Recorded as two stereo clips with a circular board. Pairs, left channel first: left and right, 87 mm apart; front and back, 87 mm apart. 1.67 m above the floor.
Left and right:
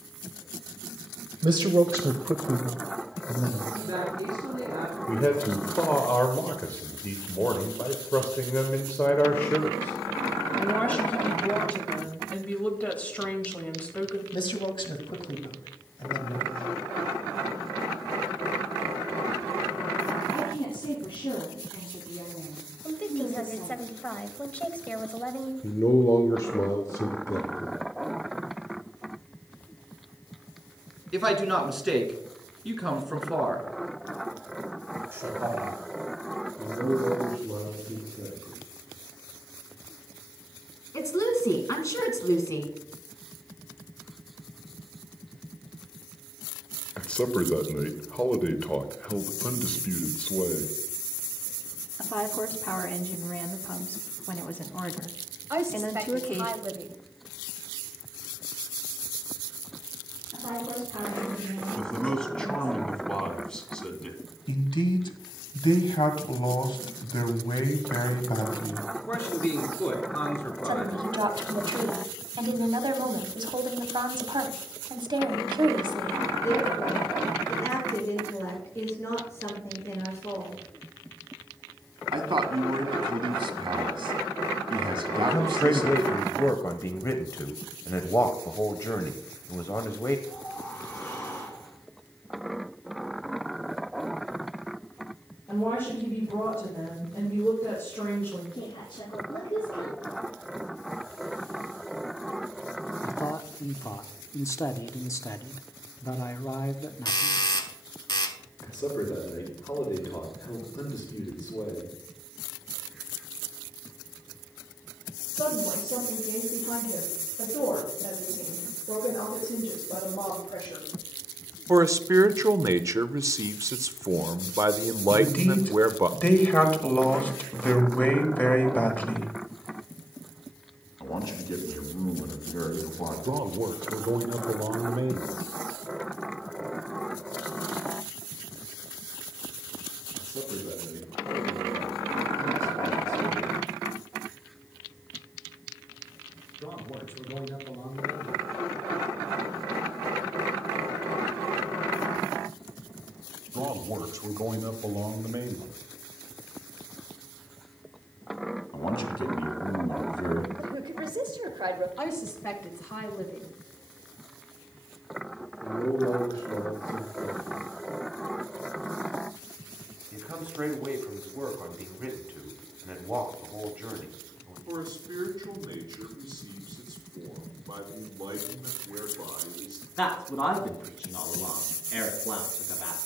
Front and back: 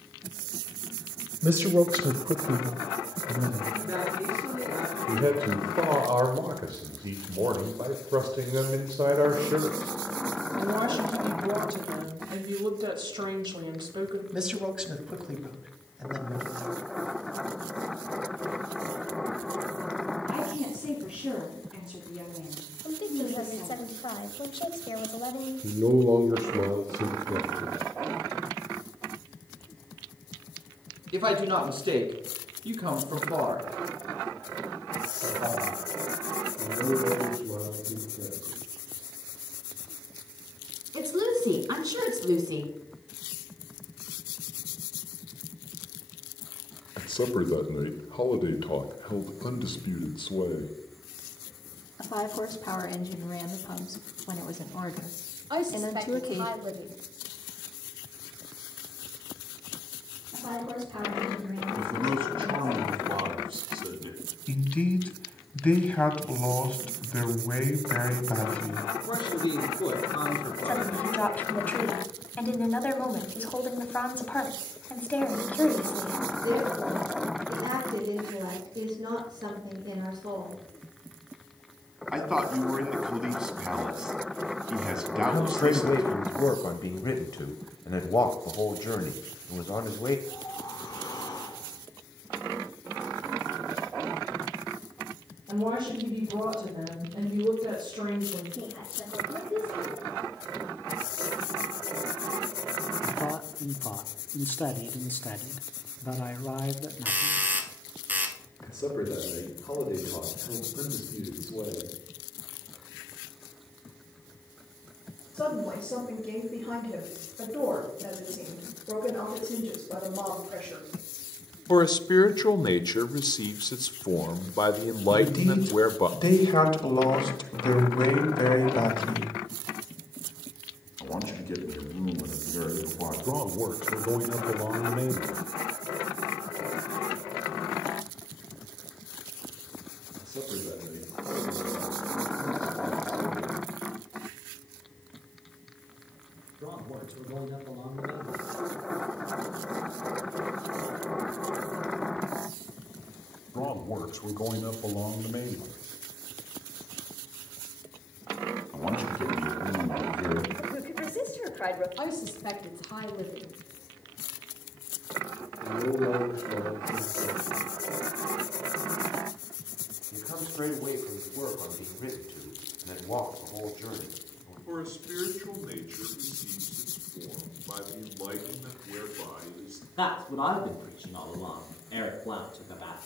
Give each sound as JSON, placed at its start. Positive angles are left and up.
{"t": 1.4, "sound": "a man speaking", "azimuth_deg": -115, "distance_m": 0.7}
{"t": 3.7, "sound": "a woman speaking", "azimuth_deg": -120, "distance_m": 3.5}
{"t": 5.1, "sound": "a man speaking", "azimuth_deg": 150, "distance_m": 1.0}
{"t": 10.6, "sound": "a woman speaking", "azimuth_deg": 160, "distance_m": 2.0}
{"t": 14.3, "sound": "a man speaking", "azimuth_deg": 100, "distance_m": 1.8}
{"t": 20.2, "sound": "a woman speaking", "azimuth_deg": 100, "distance_m": 2.5}
{"t": 22.8, "sound": "a woman speaking", "azimuth_deg": 15, "distance_m": 1.0}
{"t": 25.6, "sound": "a man speaking", "azimuth_deg": 135, "distance_m": 0.7}
{"t": 31.1, "sound": "a man speaking", "azimuth_deg": -175, "distance_m": 2.0}
{"t": 35.1, "sound": "a man speaking", "azimuth_deg": -150, "distance_m": 1.8}
{"t": 36.6, "sound": "a man speaking", "azimuth_deg": -170, "distance_m": 3.0}
{"t": 40.9, "sound": "a woman speaking", "azimuth_deg": 140, "distance_m": 1.9}
{"t": 47.0, "sound": "a man speaking", "azimuth_deg": 15, "distance_m": 0.9}
{"t": 52.0, "sound": "a woman speaking", "azimuth_deg": 25, "distance_m": 0.7}
{"t": 55.5, "sound": "a woman speaking", "azimuth_deg": -150, "distance_m": 1.0}
{"t": 60.3, "sound": "a woman speaking", "azimuth_deg": -155, "distance_m": 5.5}
{"t": 61.8, "sound": "a man speaking", "azimuth_deg": 170, "distance_m": 2.5}
{"t": 64.5, "sound": "a man speaking", "azimuth_deg": 75, "distance_m": 1.3}
{"t": 68.9, "sound": "a man speaking", "azimuth_deg": 30, "distance_m": 1.9}
{"t": 70.6, "sound": "a woman speaking", "azimuth_deg": -70, "distance_m": 1.3}
{"t": 76.4, "sound": "a woman speaking", "azimuth_deg": 145, "distance_m": 5.5}
{"t": 82.1, "sound": "a man speaking", "azimuth_deg": -100, "distance_m": 1.5}
{"t": 85.2, "sound": "a man speaking", "azimuth_deg": 40, "distance_m": 0.7}
{"t": 90.3, "sound": "a whoosh", "azimuth_deg": 35, "distance_m": 3.0}
{"t": 95.5, "sound": "a woman speaking", "azimuth_deg": 160, "distance_m": 6.0}
{"t": 98.5, "sound": "a woman speaking", "azimuth_deg": 100, "distance_m": 3.0}
{"t": 103.0, "sound": "a man speaking", "azimuth_deg": 55, "distance_m": 0.7}
{"t": 107.0, "sound": "a doorbell", "azimuth_deg": 115, "distance_m": 0.9}
{"t": 108.6, "sound": "a man speaking", "azimuth_deg": 50, "distance_m": 4.5}
{"t": 115.3, "sound": "a woman speaking", "azimuth_deg": 85, "distance_m": 5.5}
{"t": 121.7, "sound": "a man speaking", "azimuth_deg": -40, "distance_m": 0.5}
{"t": 125.1, "sound": "a man speaking", "azimuth_deg": 20, "distance_m": 1.4}
{"t": 131.0, "sound": "a man speaking", "azimuth_deg": 55, "distance_m": 2.5}
{"t": 133.2, "sound": "a man speaking", "azimuth_deg": -105, "distance_m": 0.6}
{"t": 140.1, "sound": "a man speaking", "azimuth_deg": -140, "distance_m": 2.5}
{"t": 146.6, "sound": "a man speaking", "azimuth_deg": 155, "distance_m": 2.5}
{"t": 153.5, "sound": "a man speaking", "azimuth_deg": -45, "distance_m": 0.9}
{"t": 158.7, "sound": "a man speaking", "azimuth_deg": 110, "distance_m": 1.8}
{"t": 160.6, "sound": "a woman speaking", "azimuth_deg": -70, "distance_m": 1.3}
{"t": 162.0, "sound": "a woman speaking", "azimuth_deg": 35, "distance_m": 1.6}
{"t": 165.6, "sound": "a man speaking", "azimuth_deg": 60, "distance_m": 3.5}
{"t": 170.1, "sound": "a man speaking", "azimuth_deg": -20, "distance_m": 1.1}
{"t": 174.7, "sound": "a man speaking", "azimuth_deg": -125, "distance_m": 3.0}
{"t": 180.0, "sound": "a man speaking", "azimuth_deg": 30, "distance_m": 1.6}